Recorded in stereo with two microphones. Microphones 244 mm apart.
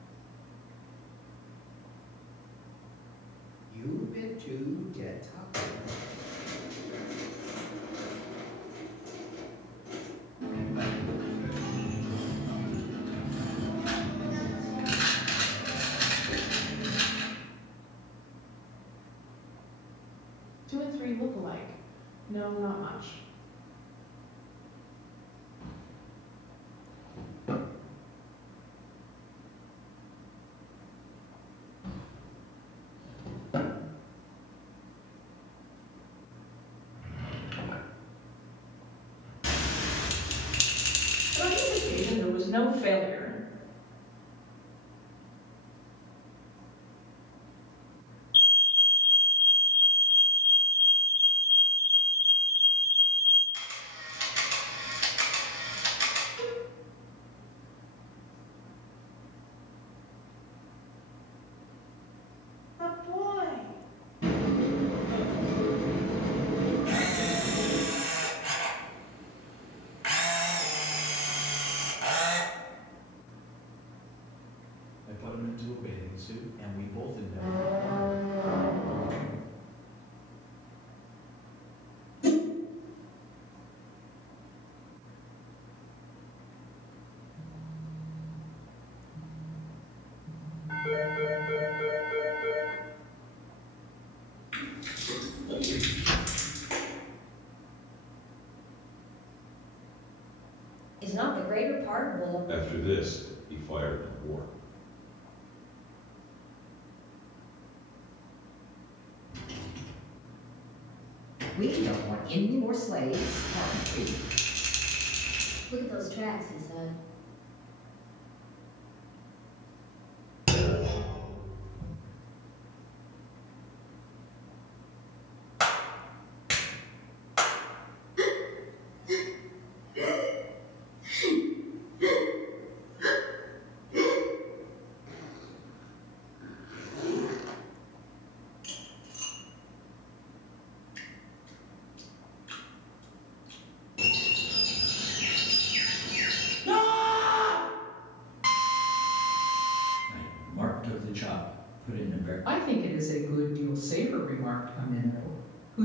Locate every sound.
3.7 s a man speaking: 10° right (ahead or behind), 1.7 m
5.5 s keys jangling: 10° right (ahead or behind), 1.7 m
10.4 s a dropped coin: 70° right (ahead or behind), 0.7 m
16.3 s writing: centre (ahead or behind), 1.0 m
20.7 s a woman speaking: 15° left (ahead or behind), 1.1 m
25.6 s a drawer: 10° left (ahead or behind), 0.8 m
31.8 s a drawer: 20° left (ahead or behind), 0.5 m
37.0 s a drawer: centre (ahead or behind), 0.7 m
39.4 s a bell: 60° left (ahead or behind), 0.6 m
41.4 s a woman speaking: 10° left (ahead or behind), 1.7 m
48.3 s a fire alarm: 10° left (ahead or behind), 1.9 m
53.5 s a camera shutter: 90° right, 0.7 m
56.4 s a cowbell: 10° right (ahead or behind), 1.6 m
62.8 s laughter: 40° left (ahead or behind), 1.8 m
64.2 s dishes clattering: 60° right (ahead or behind), 1.6 m
66.8 s a camera shutter: 65° right (ahead or behind), 0.7 m
75.0 s a man speaking: 10° left (ahead or behind), 1.2 m
77.4 s a squeak: 90° right, 1.4 m
82.2 s a whoosh: 40° left (ahead or behind), 0.9 m
87.2 s a phone buzzing: 40° right (ahead or behind), 0.7 m
90.7 s a phone ringing: 20° left (ahead or behind), 1.3 m
94.5 s crushing: 30° left (ahead or behind), 1.8 m
96.1 s a door slam: 60° right (ahead or behind), 1.5 m
101.0 s a woman speaking: 30° right (ahead or behind), 1.2 m
102.5 s a man speaking: 20° left (ahead or behind), 1.0 m
109.3 s a rattle: 35° right (ahead or behind), 1.9 m
111.6 s a man speaking: 40° left (ahead or behind), 1.3 m
113.1 s a bell: 65° right (ahead or behind), 0.5 m
115.7 s a woman speaking: 15° left (ahead or behind), 0.9 m
120.5 s a clunk: 35° right (ahead or behind), 0.7 m
125.6 s a clap: centre (ahead or behind), 0.9 m
128.2 s a gasp: 75° right (ahead or behind), 1.0 m
135.1 s a zipper: 75° left (ahead or behind), 0.6 m
138.6 s cutlery clinking: 60° right (ahead or behind), 1.0 m
140.9 s dripping: 5° left (ahead or behind), 0.6 m
144.0 s a bird: 25° left (ahead or behind), 0.6 m
146.7 s a scream: 20° right (ahead or behind), 1.0 m
148.4 s a drill: 5° right (ahead or behind), 0.8 m
150.1 s a man speaking: 40° left (ahead or behind), 1.7 m
152.4 s a woman speaking: 20° right (ahead or behind), 1.0 m